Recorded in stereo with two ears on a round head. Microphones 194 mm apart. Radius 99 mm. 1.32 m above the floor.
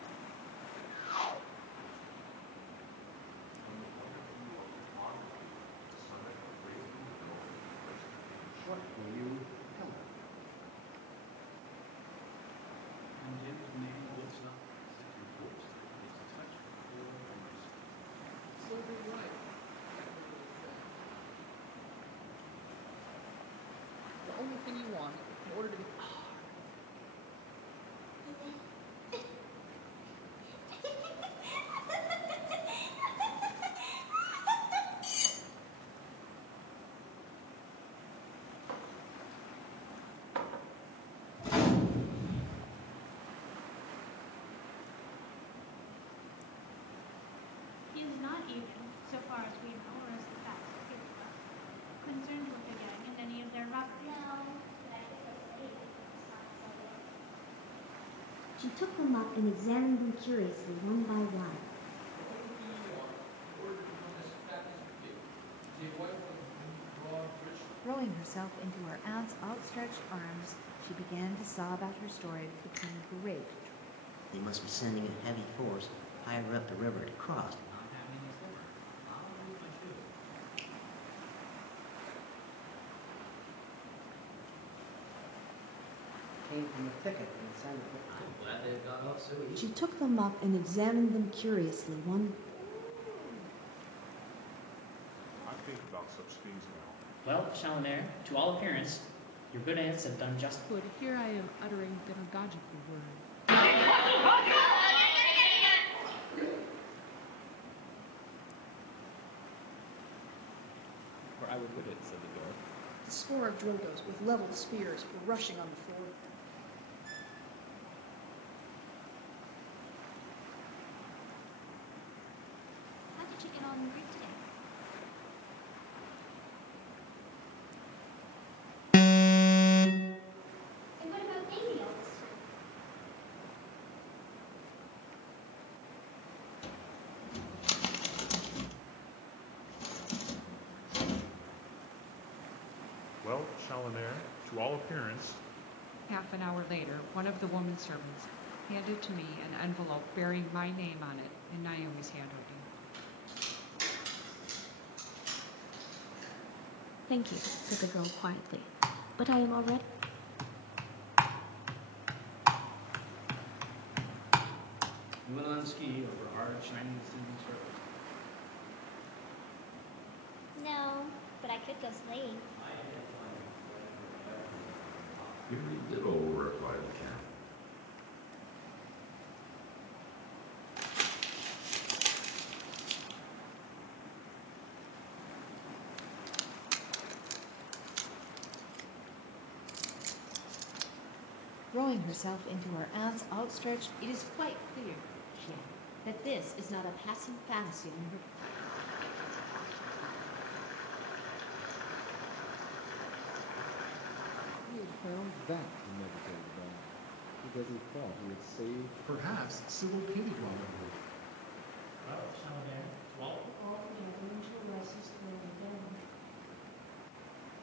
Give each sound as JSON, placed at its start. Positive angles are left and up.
{"t": 0.9, "sound": "a whoosh", "side_deg": 25, "distance_m": 0.8}
{"t": 3.6, "sound": "a man speaking", "side_deg": 75, "distance_m": 5.5}
{"t": 8.7, "sound": "a man speaking", "side_deg": -50, "distance_m": 1.8}
{"t": 13.1, "sound": "a man speaking", "side_deg": 60, "distance_m": 3.0}
{"t": 18.6, "sound": "a woman speaking", "side_deg": -40, "distance_m": 2.0}
{"t": 24.3, "sound": "a man speaking", "side_deg": -25, "distance_m": 1.1}
{"t": 26.0, "sound": "whispering", "side_deg": -65, "distance_m": 1.0}
{"t": 28.2, "sound": "laughter", "side_deg": -10, "distance_m": 3.5}
{"t": 35.0, "sound": "cutlery clinking", "side_deg": 65, "distance_m": 1.2}
{"t": 38.7, "sound": "a clink", "side_deg": -65, "distance_m": 1.2}
{"t": 41.4, "sound": "a gunshot", "side_deg": 20, "distance_m": 6.0}
{"t": 47.9, "sound": "a woman speaking", "side_deg": 75, "distance_m": 2.0}
{"t": 54.0, "sound": "a woman speaking", "side_deg": -30, "distance_m": 8.5}
{"t": 58.6, "sound": "a woman speaking", "side_deg": 55, "distance_m": 1.1}
{"t": 62.1, "sound": "a man speaking", "side_deg": -40, "distance_m": 9.0}
{"t": 67.8, "sound": "a woman speaking", "side_deg": 10, "distance_m": 1.2}
{"t": 72.8, "sound": "a finger snap", "side_deg": 70, "distance_m": 3.0}
{"t": 74.3, "sound": "a man speaking", "side_deg": 70, "distance_m": 1.7}
{"t": 77.7, "sound": "a man speaking", "side_deg": 50, "distance_m": 4.0}
{"t": 80.6, "sound": "a finger snap", "side_deg": -25, "distance_m": 1.3}
{"t": 86.4, "sound": "a man speaking", "side_deg": -15, "distance_m": 2.0}
{"t": 88.1, "sound": "a man speaking", "side_deg": -60, "distance_m": 4.5}
{"t": 89.6, "sound": "a woman speaking", "side_deg": -20, "distance_m": 0.8}
{"t": 92.4, "sound": "a cat meowing", "side_deg": -10, "distance_m": 4.5}
{"t": 95.5, "sound": "a man speaking", "side_deg": -15, "distance_m": 1.9}
{"t": 97.2, "sound": "a man speaking", "side_deg": 40, "distance_m": 2.0}
{"t": 100.7, "sound": "a woman speaking", "side_deg": 50, "distance_m": 0.6}
{"t": 103.5, "sound": "a shout", "side_deg": 60, "distance_m": 1.5}
{"t": 105.9, "sound": "a splash", "side_deg": -75, "distance_m": 6.5}
{"t": 111.4, "sound": "a man speaking", "side_deg": 30, "distance_m": 1.0}
{"t": 113.1, "sound": "a woman speaking", "side_deg": -50, "distance_m": 1.3}
{"t": 117.0, "sound": "a squeak", "side_deg": -45, "distance_m": 2.0}
{"t": 123.2, "sound": "a woman speaking", "side_deg": 70, "distance_m": 1.0}
{"t": 128.9, "sound": "an alarm", "side_deg": 40, "distance_m": 0.7}
{"t": 131.0, "sound": "a woman speaking", "side_deg": -45, "distance_m": 7.0}
{"t": 136.6, "sound": "a cupboard door", "side_deg": 25, "distance_m": 1.1}
{"t": 143.2, "sound": "a man speaking", "side_deg": 10, "distance_m": 1.1}
{"t": 146.1, "sound": "a woman speaking", "side_deg": 80, "distance_m": 1.0}
{"t": 152.9, "sound": "a crack", "side_deg": -40, "distance_m": 8.5}
{"t": 157.1, "sound": "a woman speaking", "side_deg": 60, "distance_m": 0.7}
{"t": 158.8, "sound": "typing on a keyboard", "side_deg": -10, "distance_m": 0.7}
{"t": 165.3, "sound": "a man speaking", "side_deg": -50, "distance_m": 2.5}
{"t": 170.6, "sound": "a woman speaking", "side_deg": 30, "distance_m": 1.2}
{"t": 172.5, "sound": "a man speaking", "side_deg": -60, "distance_m": 8.0}
{"t": 175.5, "sound": "a man speaking", "side_deg": 65, "distance_m": 2.0}
{"t": 180.8, "sound": "crumpling", "side_deg": -35, "distance_m": 1.6}
{"t": 186.0, "sound": "a crack", "side_deg": -70, "distance_m": 0.9}
{"t": 191.7, "sound": "a woman speaking", "side_deg": 25, "distance_m": 1.0}
{"t": 194.0, "sound": "a woman speaking", "side_deg": 30, "distance_m": 1.4}
{"t": 198.4, "sound": "boiling", "side_deg": 70, "distance_m": 3.0}
{"t": 204.7, "sound": "a man speaking", "side_deg": 30, "distance_m": 0.8}
{"t": 209.1, "sound": "a man speaking", "side_deg": -75, "distance_m": 1.7}
{"t": 212.0, "sound": "a man speaking", "side_deg": -25, "distance_m": 9.5}
{"t": 213.4, "sound": "a woman speaking", "side_deg": -80, "distance_m": 6.0}